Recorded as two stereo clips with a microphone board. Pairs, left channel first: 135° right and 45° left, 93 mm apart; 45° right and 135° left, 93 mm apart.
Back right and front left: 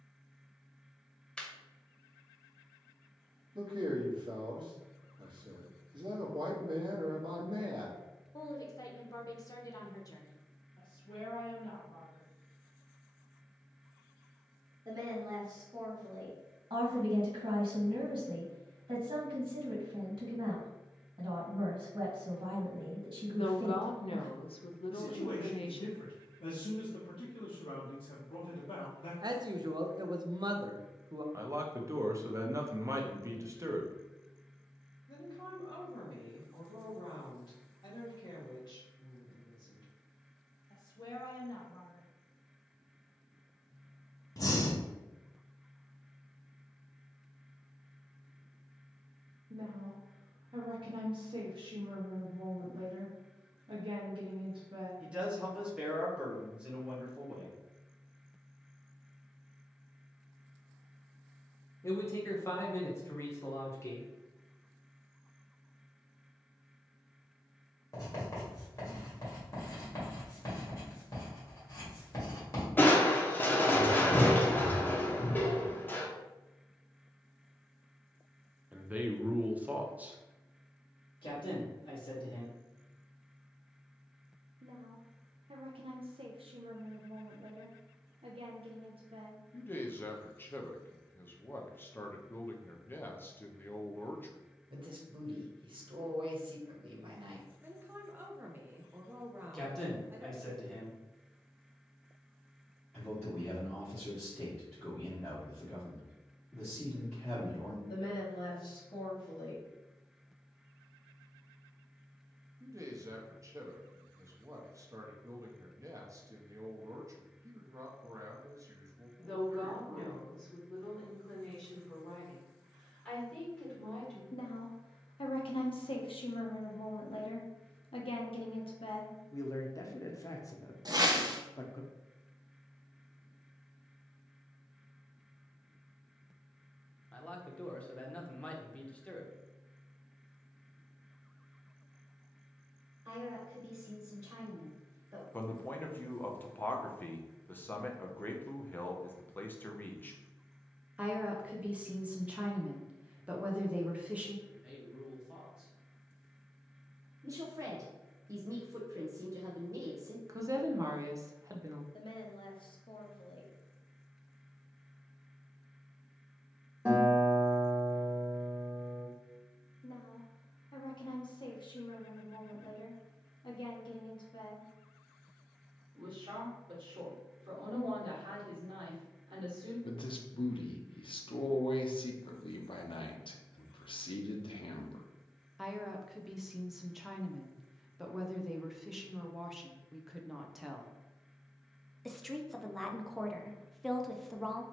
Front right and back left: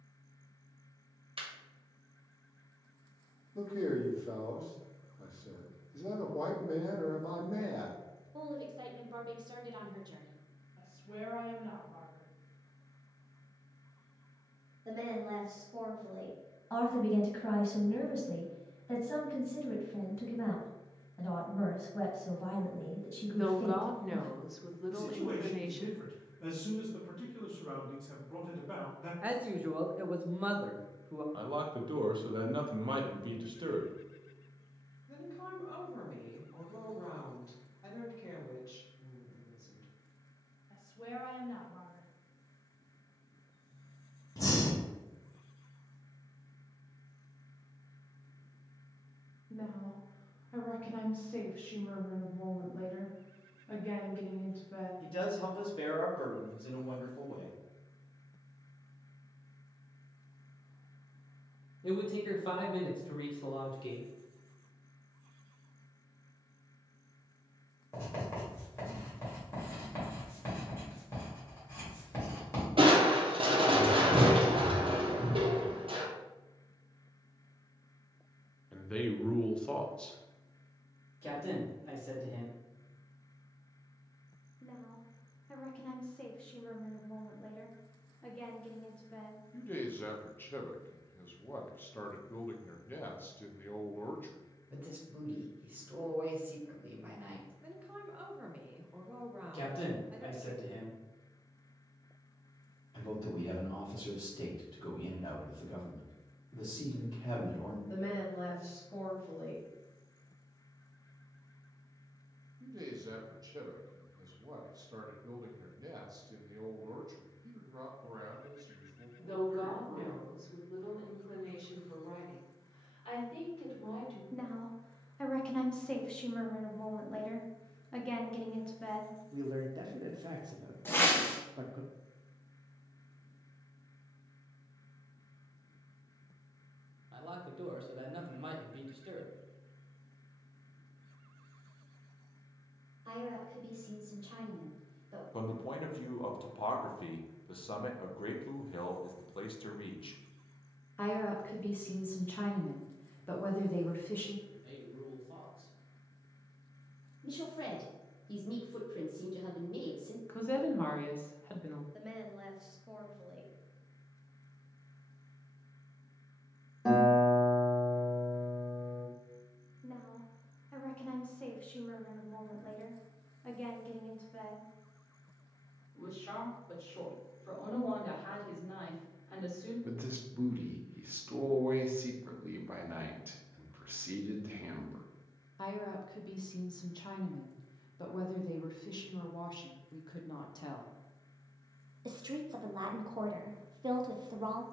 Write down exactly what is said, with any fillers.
Look here, you fellows, I said. Is that a white man or am I mad? Full of excitement, Barbaik started on her journey. I swear I am not, Roger. The man laughed scornfully. Arthur began to cry so nervously that some considerate friend took him out, and Aunt Merce wept so violently that she grew Though faint. God knows, with little the situation is different as soon as the particular surroundings have brought it about that... As usual, it was Mother who... I locked the door so that nothing mightn't be disturbed. Then climb over me or go around. I don't care which. Mm, listen. I swear I am not, Roger. Now, I reckon I'm safe, she murmured a moment later, again getting into bed. He does help us bear our burdens in a wonderful way. It would take her five minutes to reach the lodge gate. And they rule thoughts. Captain, I said to him. Now, I reckon I'm safe, she murmured a moment later, again getting into bed. A few days after Chebok and his wife started building their nest in the old orchard. With this booty, he stole away secretly by night. Then climb over me or go around. Captain, I, I said to him. I vote that we have an officer of state to go in and out with the government. The seat in the cabinet or... The man laughed scornfully. A few days after Chebok and his wife started building their nest in the old orchard, Peter dropped around as usual. Though God early. knows, with little inclination for writing, I think it right to... Now, I reckon I'm safe, she murmured a moment later, again getting into bed. We learned definite facts about it, but could... I locked the door so that nothing mightn't be disturbed. Higher up could be seen some Chinamen, but... From the point of view of topography, the summit of Great Blue Hill is the place to reach. Higher up could be seen some Chinamen, but whether they were fishing... They rule thoughts. Michel Fred. These neat footprints seem to have been made since... Cosette and Marius had been... A... The man laughed scornfully. Now, I reckon I'm safe, she murmured a moment later, again getting into bed. It was sharp but short, for Onawandah had his knife, and as soon... With this booty, he stole away secretly by night and proceeded to Hamburg. Higher up could be seen some Chinamen, but whether they were fishing or washing, we could not tell. The streets of the Latin Quarter, filled with throng...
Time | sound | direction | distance
1.4 | laughter | 145° left | 0.9 m
3.5 | a man speaking | 10° left | 1.3 m
8.3 | a woman speaking | 175° left | 0.8 m
10.8 | a woman speaking | 100° right | 2.0 m
14.8 | a woman speaking | 90° left | 1.1 m
16.7 | a woman speaking | 20° left | 1.9 m
23.3 | a woman speaking | 135° right | 0.6 m
24.9 | a man speaking | 130° right | 1.0 m
29.2 | a man speaking | 65° left | 0.5 m
31.3 | a man speaking | 100° left | 0.6 m
35.1 | a woman speaking | 95° right | 1.9 m
40.7 | a woman speaking | 95° right | 1.2 m
44.4 | breathing | 90° right | 0.8 m
49.5 | a woman speaking | 25° left | 0.8 m
55.0 | a man speaking | 35° right | 1.3 m
61.8 | a man speaking | 75° right | 0.9 m
67.9 | writing | 95° right | 1.9 m
72.8 | crushing | 155° left | 0.6 m
78.7 | a man speaking | 10° left | 0.5 m
81.2 | a man speaking | 105° right | 1.7 m
84.6 | a woman speaking | 35° left | 0.5 m
89.5 | a man speaking | 90° right | 0.5 m
94.7 | a man speaking | 65° left | 1.1 m
97.6 | a woman speaking | 80° left | 0.7 m
99.5 | a man speaking | 50° right | 1.6 m
102.9 | a man speaking | 65° right | 1.8 m
107.9 | a woman speaking | 105° right | 1.9 m
112.6 | a man speaking | 95° left | 0.7 m
119.2 | a woman speaking | 60° right | 1.8 m
124.3 | a woman speaking | 125° right | 0.8 m
129.3 | a man speaking | 175° left | 0.7 m
130.8 | a whoosh | 15° left | 0.6 m
137.1 | a man speaking | 150° left | 0.7 m
143.1 | a woman speaking | 100° left | 1.3 m
145.3 | a man speaking | 65° right | 0.6 m
151.0 | a woman speaking | 10° right | 0.5 m
154.5 | a man speaking | 120° left | 1.2 m
157.2 | a woman speaking | 10° right | 0.8 m
160.3 | a woman speaking | 15° left | 0.5 m
161.9 | a woman speaking | 140° right | 0.8 m
166.8 | a guitar | 45° left | 1.3 m
169.8 | a woman speaking | 120° right | 1.0 m
175.9 | a woman speaking | 15° left | 1.6 m
179.8 | a man speaking | 160° right | 0.6 m
185.6 | a woman speaking | 40° right | 0.6 m
192.1 | a woman speaking | 135° left | 0.5 m